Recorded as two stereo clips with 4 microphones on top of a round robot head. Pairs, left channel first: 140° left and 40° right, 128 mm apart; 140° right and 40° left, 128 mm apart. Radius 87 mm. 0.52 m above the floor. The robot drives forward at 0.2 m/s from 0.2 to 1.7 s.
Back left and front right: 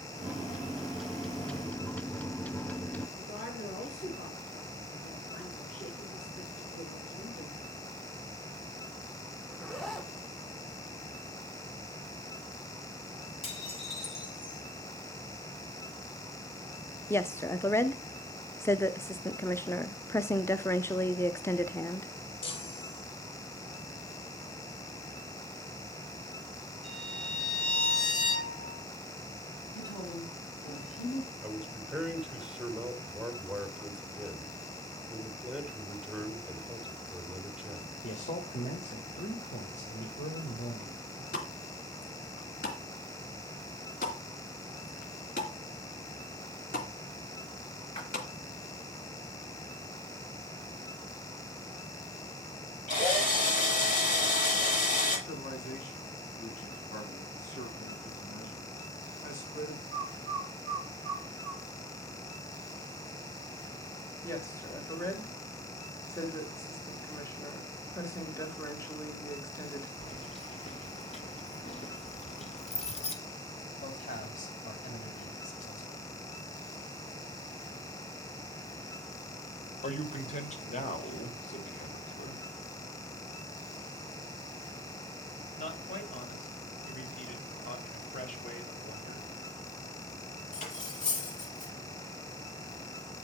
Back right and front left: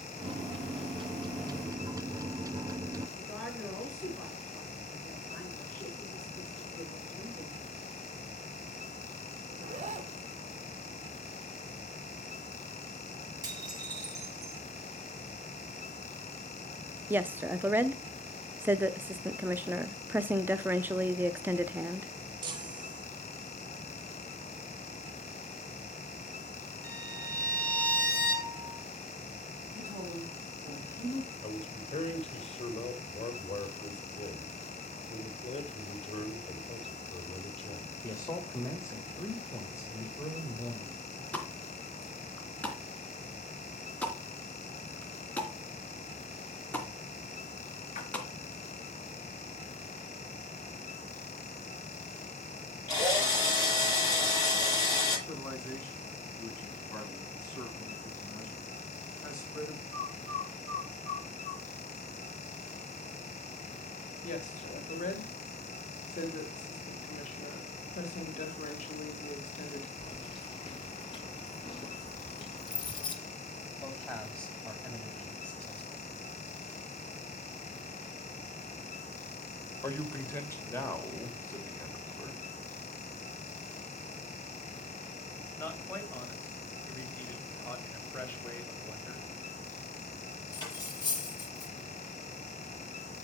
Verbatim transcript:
Yes, Sir Ethelred, said the Assistant Commissioner, pressing deferentially the extended hand. I was preparing to surmount barbed wire fence again, when we plan to return and hunt for another chance. The assault commenced at three points in the early morning. Yes, Sir Ethelred, said the Assistant Commissioner, pressing deferentially the extended hand. Both halves are eminently successful. Are you content now? Said the Emperor. Not quite honest, he repeated, caught in a fresh wave of wonder.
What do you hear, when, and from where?
0.2 s a microwave: 30° left, 0.6 m; by 3.1 s 75° left, 0.5 m
3.2 s a woman speaking: 135° left, 6.5 m
9.5 s a zipper: 55° left, 1.1 m
13.4 s dishes clattering: 100° left, 3 m
17.1 s a woman speaking: 95° left, 0.7 m
22.4 s a chime: 95° left, 1.7 m
26.8 s a violin: 140° left, 4.5 m
29.8 s a woman speaking: 110° left, 4 m
31.4 s a man speaking: 120° right, 2 m
38.0 s a man speaking: 155° left, 2 m
41.3 s a pop: 140° left, 2.5 m
48.0 s a splash: 170° right, 2.5 m
52.9 s a drill: 160° left, 9 m
55.3 s a man speaking: 155° left, 6 m
59.9 s a bird: 140° right, 1.6 m
64.2 s a woman speaking: 155° right, 2 m
70.0 s keys jangling: 170° left, 1.7 m
73.8 s a man speaking: 135° left, 3.5 m
79.8 s a man speaking: 150° left, 2.5 m
85.6 s a man speaking: 145° left, 3 m
90.5 s cutlery clinking: 160° left, 8 m